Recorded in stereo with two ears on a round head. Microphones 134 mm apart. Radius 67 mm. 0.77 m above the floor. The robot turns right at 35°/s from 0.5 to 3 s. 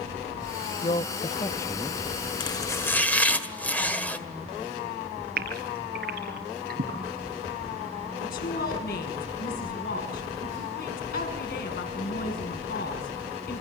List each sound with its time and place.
0.8 s a man speaking: 40° left (ahead or behind), 0.8 m; by 2.3 s centre (ahead or behind), 0.8 m
2.4 s chopping: 30° left (ahead or behind), 1.9 m; by 4.2 s 10° left (ahead or behind), 1.9 m
5.4 s a gasp: 70° right (ahead or behind), 4.5 m
8.2 s a woman speaking: 65° left (ahead or behind), 7 m